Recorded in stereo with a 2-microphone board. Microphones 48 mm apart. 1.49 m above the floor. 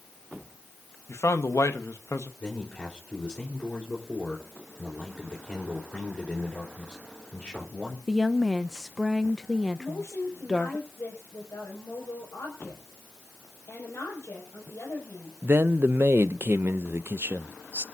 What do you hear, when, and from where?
1.1 s a man speaking: 75° left (ahead or behind), 1.3 m
2.4 s a man speaking: 35° left (ahead or behind), 4.5 m
8.1 s a woman speaking: centre (ahead or behind), 0.5 m
9.8 s a woman speaking: 75° left (ahead or behind), 6.5 m
15.4 s a man speaking: 50° right (ahead or behind), 0.6 m